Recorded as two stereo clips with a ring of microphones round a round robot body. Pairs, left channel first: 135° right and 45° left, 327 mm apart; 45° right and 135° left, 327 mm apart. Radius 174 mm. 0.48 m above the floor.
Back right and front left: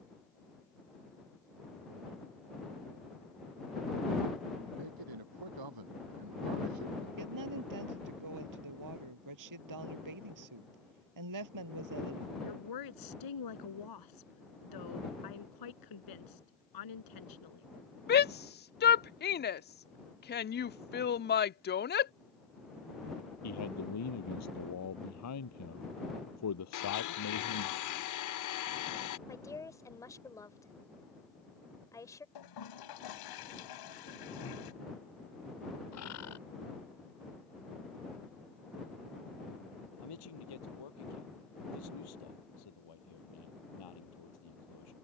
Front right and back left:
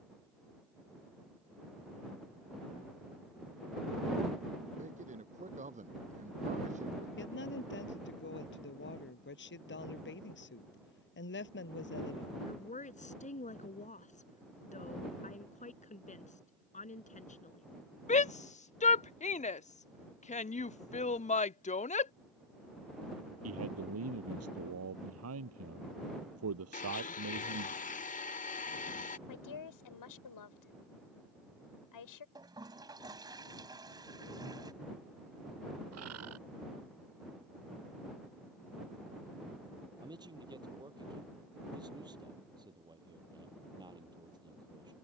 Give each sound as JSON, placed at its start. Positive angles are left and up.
{"t": 4.8, "sound": "a man speaking", "azimuth_deg": 65}
{"t": 7.2, "sound": "a woman speaking", "azimuth_deg": 15}
{"t": 12.4, "sound": "a woman speaking", "azimuth_deg": -115}
{"t": 18.1, "sound": "a shout", "azimuth_deg": -100}
{"t": 23.4, "sound": "a man speaking", "azimuth_deg": -175}
{"t": 26.7, "sound": "a blender", "azimuth_deg": -110}
{"t": 29.3, "sound": "a woman speaking", "azimuth_deg": -55}
{"t": 32.4, "sound": "a toilet flushing", "azimuth_deg": -145}
{"t": 35.9, "sound": "a bird", "azimuth_deg": 180}
{"t": 40.0, "sound": "a man speaking", "azimuth_deg": -145}